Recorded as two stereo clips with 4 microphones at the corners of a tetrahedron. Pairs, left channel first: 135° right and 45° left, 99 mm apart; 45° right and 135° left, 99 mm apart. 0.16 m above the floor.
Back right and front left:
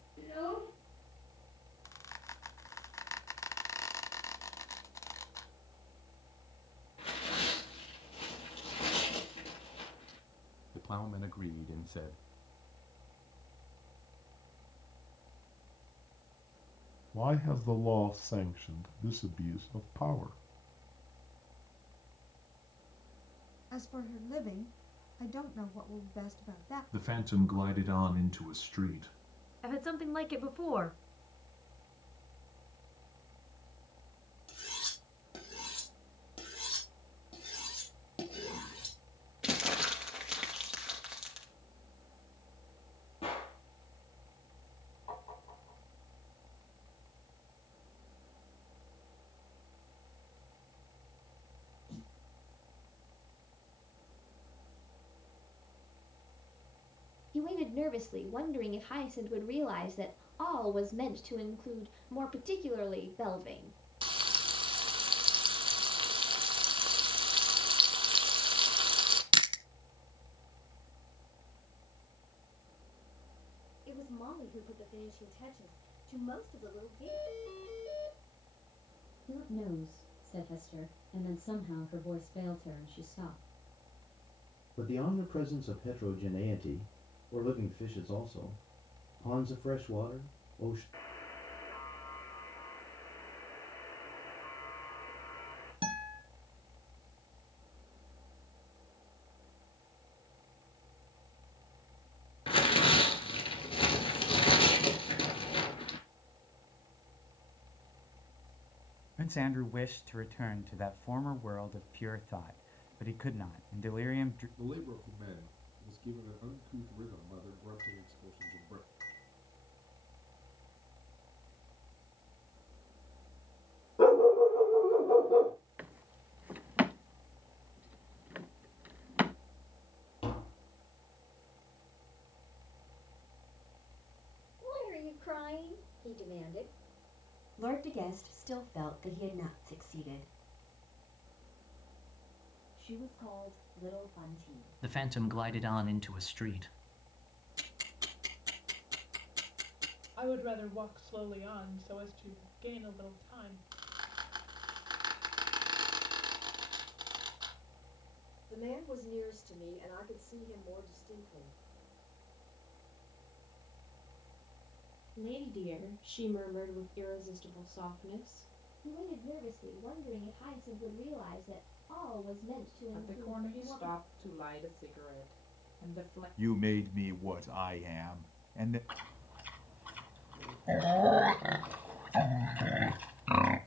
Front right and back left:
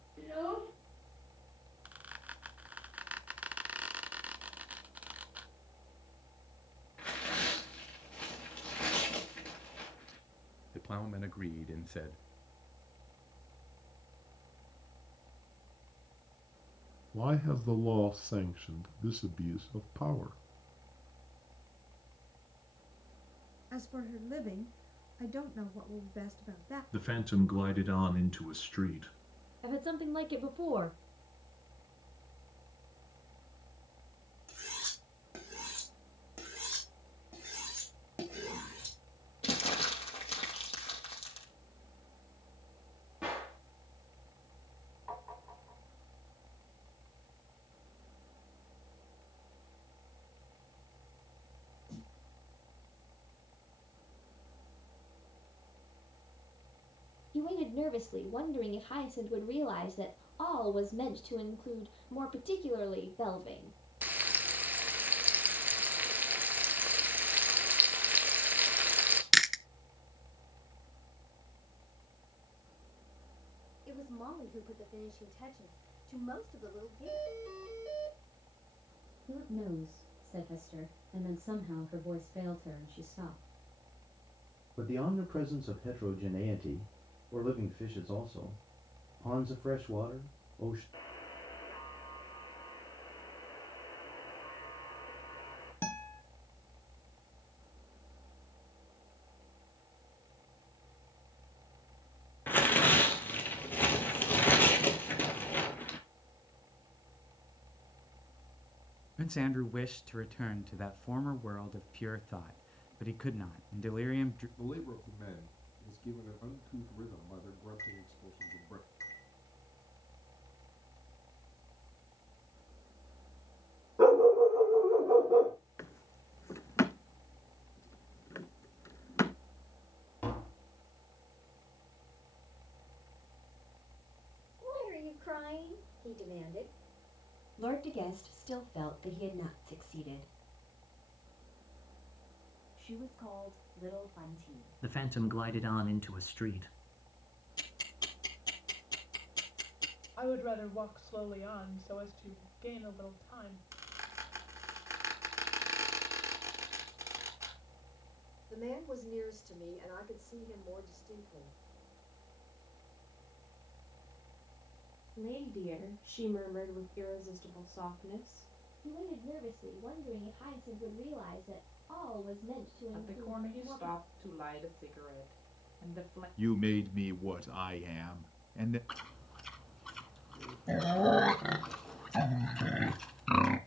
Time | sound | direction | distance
0.2 | a child speaking | 145° right | 3 m
1.9 | a squeak | 160° right | 0.8 m
7.0 | tearing paper | 125° right | 6 m
10.7 | a man speaking | 125° right | 1.4 m
17.1 | a man speaking | 165° right | 1.4 m
23.7 | a woman speaking | 175° right | 2 m
26.9 | a man speaking | 35° left | 1.8 m
29.6 | a woman speaking | 145° left | 2 m
34.5 | cutlery clinking | 160° right | 5 m
39.4 | crumpling | 40° right | 4 m
43.2 | a gunshot | 145° right | 8 m
45.1 | tapping | 140° right | 7.5 m
51.9 | a snare drum | 130° right | 7 m
57.3 | a woman speaking | 55° right | 4 m
64.0 | frying | 65° left | 0.7 m
69.3 | chewing | 45° left | 0.5 m
73.9 | a woman speaking | 130° right | 6 m
77.0 | a doorbell | 145° right | 8 m
79.3 | a woman speaking | 160° right | 5.5 m
84.8 | a man speaking | 145° right | 5 m
90.9 | a buzzer | 85° right | 3.5 m
95.8 | a guitar | 20° left | 2 m
102.5 | tearing paper | 115° right | 2.5 m
109.2 | a man speaking | 110° right | 1.1 m
114.6 | a man speaking | 20° left | 3.5 m
117.8 | a microwave | 95° right | 2 m
124.0 | a dog barking | 165° right | 7.5 m
125.8 | a drawer | 15° right | 0.6 m
130.2 | tapping | 120° right | 6 m
134.6 | a woman speaking | 165° right | 8 m
137.6 | a woman speaking | 70° right | 7.5 m
142.8 | a woman speaking | 135° right | 7 m
144.8 | a man speaking | 35° right | 1.6 m
147.6 | ticking | straight ahead | 2 m
150.2 | a woman speaking | 5° left | 4.5 m
153.7 | a squeak | 80° left | 2.0 m
158.5 | a woman speaking | 135° right | 7 m
165.2 | a woman speaking | 110° right | 6 m
168.8 | a woman speaking | 155° right | 4 m
172.9 | a woman speaking | 150° right | 8.5 m
176.4 | a man speaking | 65° left | 1.1 m
178.9 | chewing | 25° left | 1.3 m